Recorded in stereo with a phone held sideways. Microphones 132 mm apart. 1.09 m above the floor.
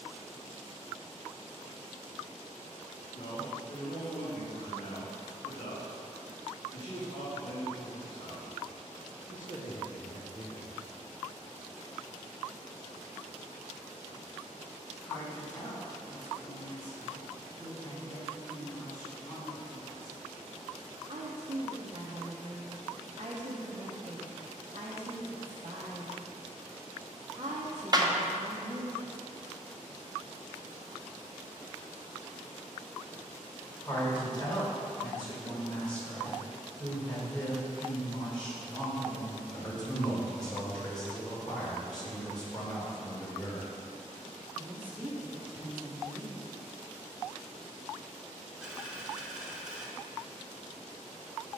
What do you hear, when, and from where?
3.1 s a man speaking: 80° left, 2.0 m
9.3 s a man speaking: 75° left (ahead or behind), 1.1 m
15.1 s a woman speaking: 30° left (ahead or behind), 2 m
21.1 s a woman speaking: 50° right (ahead or behind), 0.7 m
27.9 s a clap: 30° right (ahead or behind), 0.5 m
33.8 s a woman speaking: 30° left (ahead or behind), 1.7 m
39.5 s a man speaking: 30° left (ahead or behind), 1.6 m
44.5 s a woman speaking: 15° right (ahead or behind), 0.8 m
48.6 s a dropped coin: 5° right (ahead or behind), 1.3 m